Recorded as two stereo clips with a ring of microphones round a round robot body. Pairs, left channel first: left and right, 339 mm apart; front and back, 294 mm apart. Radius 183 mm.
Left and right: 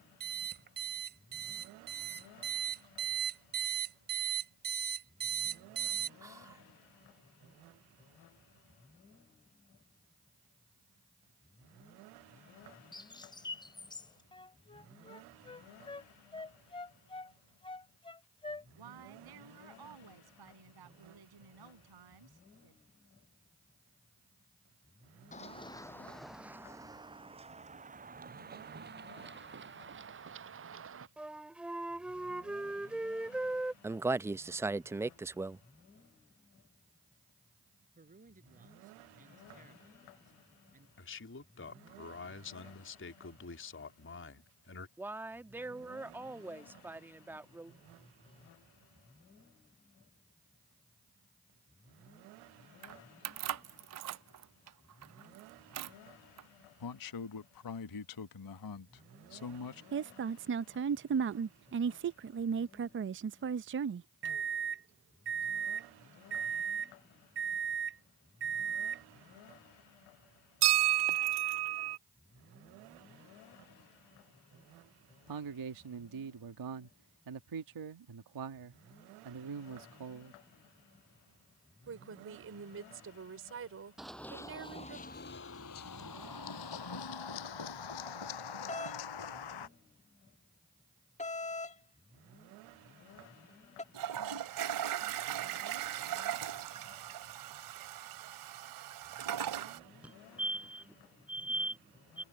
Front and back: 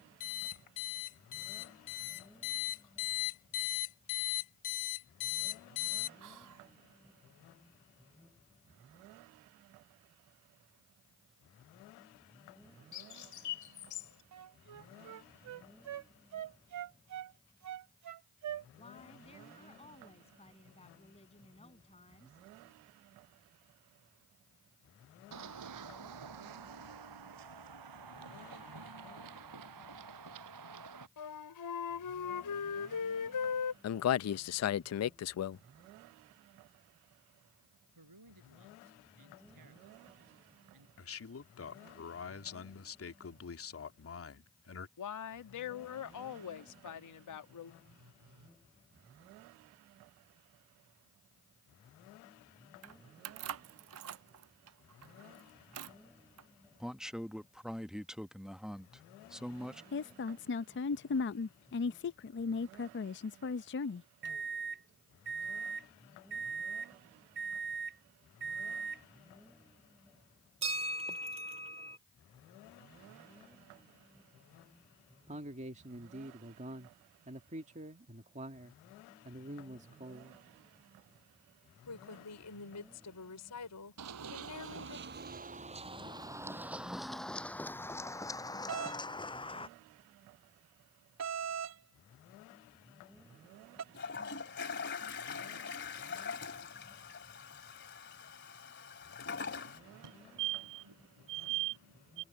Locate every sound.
0.2 s an alarm clock: 30° right
6.2 s whispering: 170° right
12.9 s a bird: 15° left
14.3 s a flute: 165° left
18.8 s a woman speaking: 75° right
25.3 s running footsteps: 160° left; by 31.1 s 145° right
31.2 s a flute: 5° right
33.8 s a man speaking: 10° right
38.0 s a man speaking: 155° right
41.0 s a man speaking: 35° left
45.0 s a woman speaking: 5° right
47.8 s a phone buzzing: 165° left
52.8 s keys jangling: 135° right
56.8 s a man speaking: 90° left
59.9 s a woman speaking: 40° right
64.2 s a microwave: 140° right
70.6 s a bell: 105° right
75.3 s a man speaking: 110° right
81.9 s a woman speaking: 40° right
84.0 s running footsteps: straight behind; by 89.7 s 70° left
88.7 s a doorbell: 160° left
93.9 s a toilet flushing: 60° right
100.0 s a fire alarm: 175° right